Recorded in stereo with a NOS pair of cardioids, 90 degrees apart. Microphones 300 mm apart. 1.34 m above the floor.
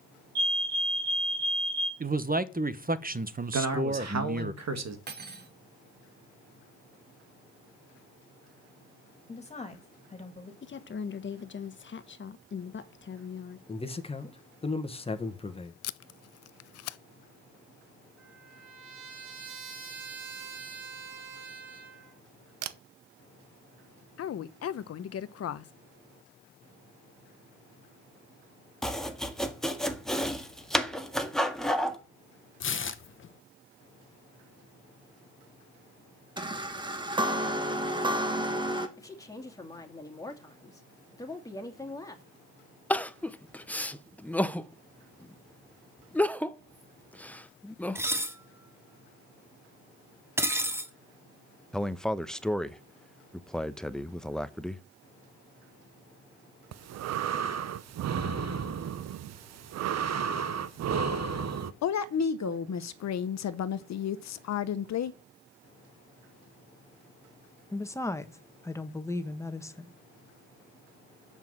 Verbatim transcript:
It was like the reflections from a Gunnar score was of howling mirror. curses. And besides, I don't believe... He kept her under David Jones's hat shop in the Buck Tavern Yard. In this account, the number seven prevails. How are we ever going to get across? Changes her mind many more times, there won't be anything left. No. No. No. Telling father's story, replied Teddy with alacrity. Oh, let me go, Miss Green, said one of the youths ardently. And besides, I don't believe in medicine.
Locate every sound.
0.3 s a fire alarm: 40° right, 3 m
2.0 s a man speaking: 30° right, 0.9 m
3.5 s a man speaking: 60° right, 1.9 m
5.1 s cutlery clinking: 35° right, 2.5 m
9.3 s a woman speaking: 20° left, 2.5 m
10.6 s a woman speaking: 40° left, 1.4 m
13.7 s a man speaking: 20° left, 1.4 m
15.8 s tape being pulled: 55° left, 0.5 m
18.2 s a trumpet: 70° right, 5 m
22.6 s a camera shutter: 60° right, 0.8 m
24.2 s a woman speaking: 50° left, 0.9 m
28.8 s chopping: straight ahead, 1.5 m
32.6 s tearing paper: 40° left, 0.8 m
36.4 s a chime: 15° right, 1.7 m
39.0 s a woman speaking: 10° left, 2 m
42.9 s crying: 5° left, 0.6 m
48.0 s dishes clattering: 10° right, 1.1 m
51.7 s a man speaking: straight ahead, 0.8 m
56.7 s breathing: 60° right, 0.6 m
61.8 s a woman speaking: 65° left, 0.6 m
67.7 s a woman speaking: 10° left, 1.4 m